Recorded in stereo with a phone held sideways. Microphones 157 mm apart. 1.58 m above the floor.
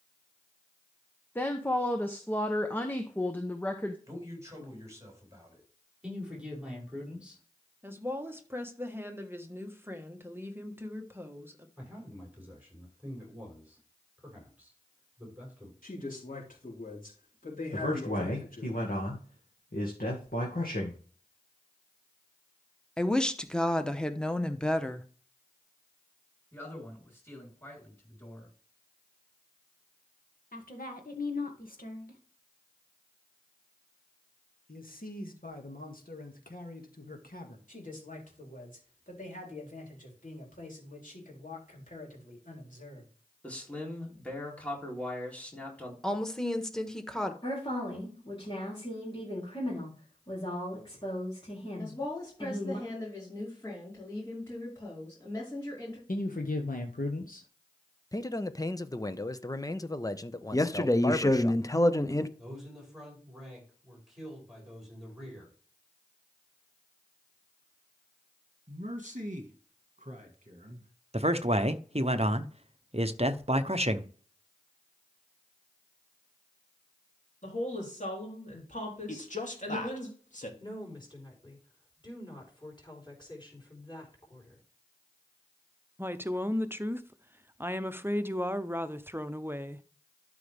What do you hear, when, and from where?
1.4 s a woman speaking: 15° left (ahead or behind), 0.8 m
4.1 s a man speaking: 20° right (ahead or behind), 5 m
6.0 s a man speaking: 5° right (ahead or behind), 5 m
7.8 s a woman speaking: 15° right (ahead or behind), 1.4 m
11.8 s a man speaking: 10° right (ahead or behind), 6.5 m
15.8 s a man speaking: 70° left (ahead or behind), 4 m
17.7 s a man speaking: 90° left, 1.9 m
23.0 s a woman speaking: 5° left (ahead or behind), 0.9 m
26.5 s a man speaking: 15° left (ahead or behind), 3.5 m
30.5 s a woman speaking: 75° left (ahead or behind), 2 m
34.7 s a man speaking: 80° left, 1.9 m
37.7 s a man speaking: 65° left (ahead or behind), 3.5 m
43.4 s a man speaking: 10° left (ahead or behind), 3.5 m
46.0 s a woman speaking: 5° left (ahead or behind), 1.2 m
47.4 s a woman speaking: 35° left (ahead or behind), 3.5 m
51.8 s a woman speaking: 15° left (ahead or behind), 4.5 m
56.1 s a man speaking: 75° left (ahead or behind), 0.9 m
58.1 s a man speaking: 25° left (ahead or behind), 0.7 m
60.5 s a man speaking: 25° left (ahead or behind), 0.6 m
62.4 s a man speaking: centre (ahead or behind), 7 m
68.7 s a man speaking: 50° right (ahead or behind), 1.6 m
71.1 s a man speaking: 45° right (ahead or behind), 0.8 m
77.4 s a woman speaking: 60° left (ahead or behind), 3.5 m
79.1 s a man speaking: 60° left (ahead or behind), 2 m
80.6 s a woman speaking: 30° left (ahead or behind), 3.5 m
86.0 s a woman speaking: 15° right (ahead or behind), 0.6 m